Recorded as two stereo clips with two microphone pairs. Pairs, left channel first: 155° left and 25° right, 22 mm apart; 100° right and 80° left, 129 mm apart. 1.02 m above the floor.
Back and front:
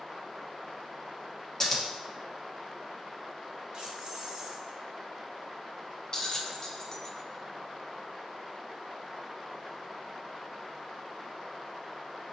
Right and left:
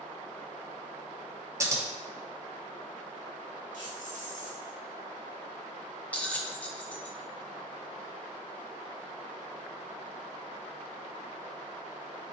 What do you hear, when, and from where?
1.6 s scissors: 110° left, 0.7 m
3.7 s keys jangling: 75° right, 1.5 m
6.1 s a bell: 170° right, 0.5 m